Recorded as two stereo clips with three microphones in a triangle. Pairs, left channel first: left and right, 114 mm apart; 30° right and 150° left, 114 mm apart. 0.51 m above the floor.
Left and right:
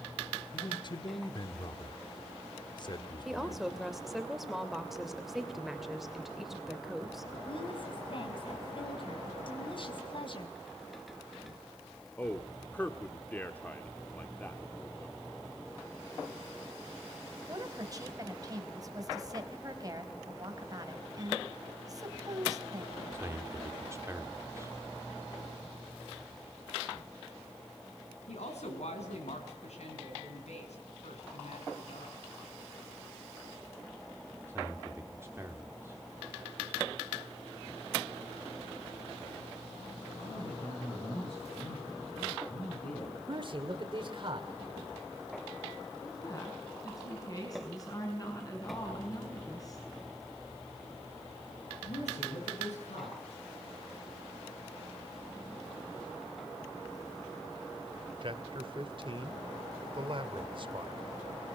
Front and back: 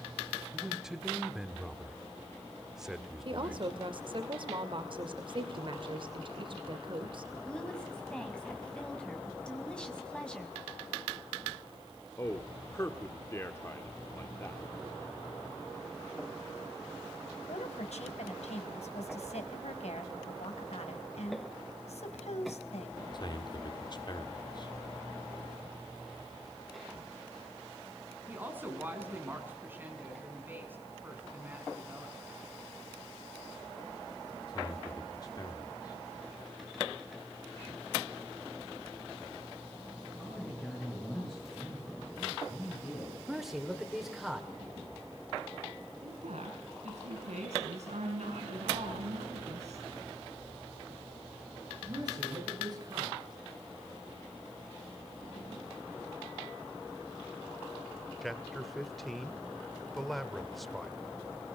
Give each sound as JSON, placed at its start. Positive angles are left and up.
{"t": 0.5, "sound": "a man speaking", "azimuth_deg": 65, "distance_m": 1.2}
{"t": 3.2, "sound": "a woman speaking", "azimuth_deg": 180, "distance_m": 2.0}
{"t": 7.3, "sound": "a woman speaking", "azimuth_deg": 50, "distance_m": 4.0}
{"t": 12.2, "sound": "a man speaking", "azimuth_deg": 25, "distance_m": 1.2}
{"t": 17.5, "sound": "a woman speaking", "azimuth_deg": -35, "distance_m": 3.0}
{"t": 23.1, "sound": "a man speaking", "azimuth_deg": -40, "distance_m": 1.6}
{"t": 28.3, "sound": "a woman speaking", "azimuth_deg": 75, "distance_m": 5.0}
{"t": 34.5, "sound": "a man speaking", "azimuth_deg": -40, "distance_m": 1.6}
{"t": 40.2, "sound": "a man speaking", "azimuth_deg": 60, "distance_m": 9.5}
{"t": 43.2, "sound": "a man speaking", "azimuth_deg": -125, "distance_m": 2.0}
{"t": 46.0, "sound": "a woman speaking", "azimuth_deg": 145, "distance_m": 6.5}
{"t": 51.9, "sound": "a man speaking", "azimuth_deg": 95, "distance_m": 10.0}
{"t": 58.2, "sound": "a man speaking", "azimuth_deg": -120, "distance_m": 1.6}